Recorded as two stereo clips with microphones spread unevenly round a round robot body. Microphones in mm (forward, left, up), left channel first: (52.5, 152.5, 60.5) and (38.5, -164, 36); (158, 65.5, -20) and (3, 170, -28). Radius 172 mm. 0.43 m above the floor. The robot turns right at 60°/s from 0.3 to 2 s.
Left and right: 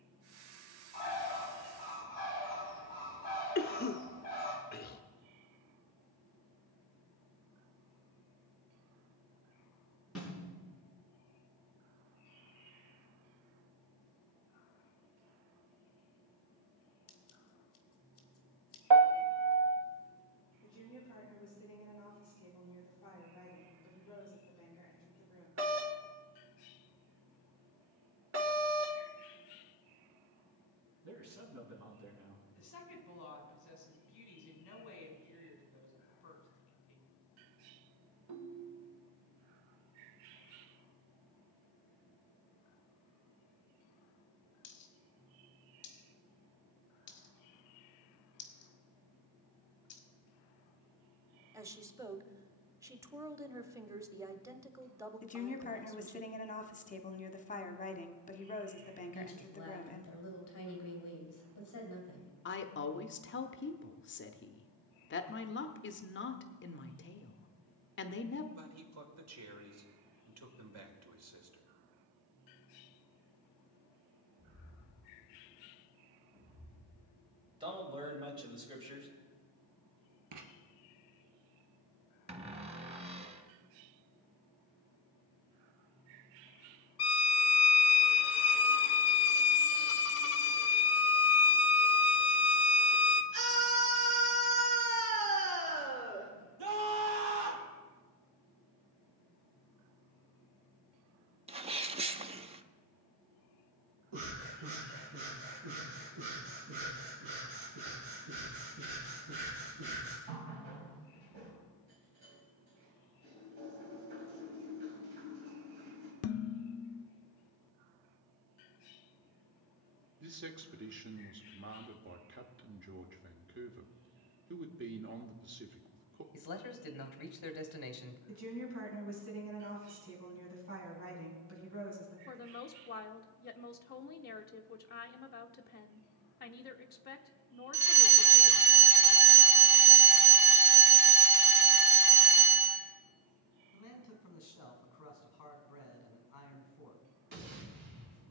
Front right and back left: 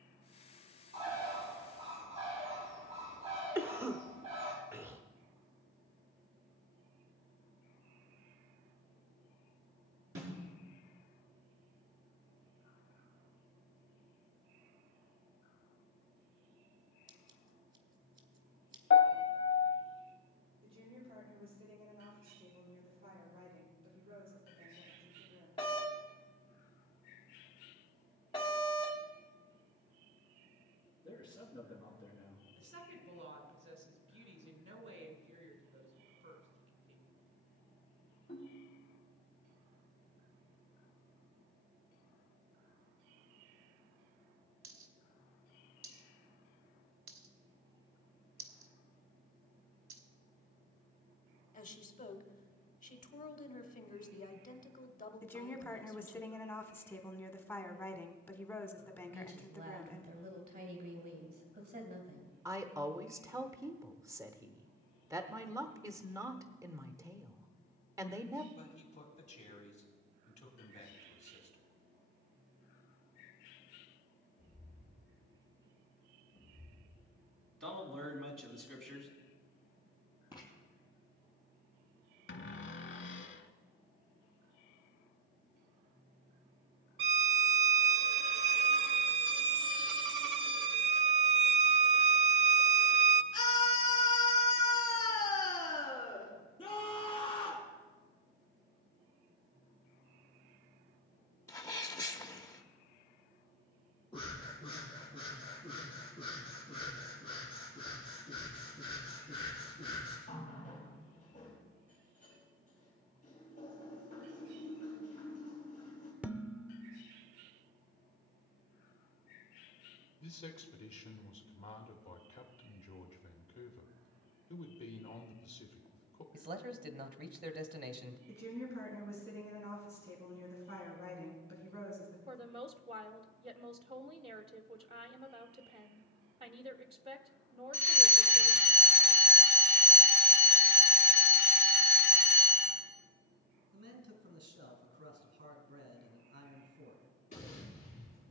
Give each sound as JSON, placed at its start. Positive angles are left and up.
{"t": 0.9, "sound": "a bird", "azimuth_deg": 90, "distance_m": 5.5}
{"t": 3.5, "sound": "a cough", "azimuth_deg": 95, "distance_m": 0.9}
{"t": 10.2, "sound": "a snare drum", "azimuth_deg": 180, "distance_m": 6.0}
{"t": 17.1, "sound": "scissors", "azimuth_deg": 135, "distance_m": 1.8}
{"t": 18.9, "sound": "a piano", "azimuth_deg": -75, "distance_m": 1.1}
{"t": 20.6, "sound": "a woman speaking", "azimuth_deg": 165, "distance_m": 8.0}
{"t": 25.6, "sound": "a doorbell", "azimuth_deg": -105, "distance_m": 2.0}
{"t": 31.0, "sound": "a man speaking", "azimuth_deg": -130, "distance_m": 3.5}
{"t": 32.5, "sound": "a woman speaking", "azimuth_deg": 140, "distance_m": 3.0}
{"t": 38.3, "sound": "a ringtone", "azimuth_deg": -95, "distance_m": 1.6}
{"t": 44.6, "sound": "a dropped coin", "azimuth_deg": 145, "distance_m": 1.5}
{"t": 51.5, "sound": "a woman speaking", "azimuth_deg": -20, "distance_m": 1.2}
{"t": 55.2, "sound": "a woman speaking", "azimuth_deg": 40, "distance_m": 1.2}
{"t": 59.0, "sound": "a woman speaking", "azimuth_deg": 130, "distance_m": 3.0}
{"t": 62.5, "sound": "a woman speaking", "azimuth_deg": 95, "distance_m": 0.8}
{"t": 68.5, "sound": "a man speaking", "azimuth_deg": -90, "distance_m": 2.0}
{"t": 74.4, "sound": "footsteps", "azimuth_deg": -120, "distance_m": 5.0}
{"t": 77.6, "sound": "a man speaking", "azimuth_deg": -165, "distance_m": 2.5}
{"t": 80.3, "sound": "writing", "azimuth_deg": -130, "distance_m": 2.0}
{"t": 82.3, "sound": "a cupboard door", "azimuth_deg": -25, "distance_m": 1.3}
{"t": 87.0, "sound": "a violin", "azimuth_deg": 135, "distance_m": 0.6}
{"t": 93.3, "sound": "a scream", "azimuth_deg": -125, "distance_m": 7.0}
{"t": 96.6, "sound": "a scream", "azimuth_deg": -120, "distance_m": 3.0}
{"t": 101.5, "sound": "a sneeze", "azimuth_deg": -100, "distance_m": 0.8}
{"t": 104.1, "sound": "breathing", "azimuth_deg": -125, "distance_m": 5.0}
{"t": 110.3, "sound": "a running tap", "azimuth_deg": -110, "distance_m": 5.0}
{"t": 116.2, "sound": "dishes clattering", "azimuth_deg": 70, "distance_m": 0.6}
{"t": 120.2, "sound": "a man speaking", "azimuth_deg": -70, "distance_m": 1.0}
{"t": 126.3, "sound": "a man speaking", "azimuth_deg": 115, "distance_m": 1.5}
{"t": 128.3, "sound": "a woman speaking", "azimuth_deg": -145, "distance_m": 4.0}
{"t": 132.3, "sound": "a woman speaking", "azimuth_deg": 130, "distance_m": 1.0}
{"t": 137.7, "sound": "a fire alarm", "azimuth_deg": -145, "distance_m": 1.7}
{"t": 143.7, "sound": "a man speaking", "azimuth_deg": 130, "distance_m": 3.5}
{"t": 147.3, "sound": "an explosion", "azimuth_deg": -105, "distance_m": 4.0}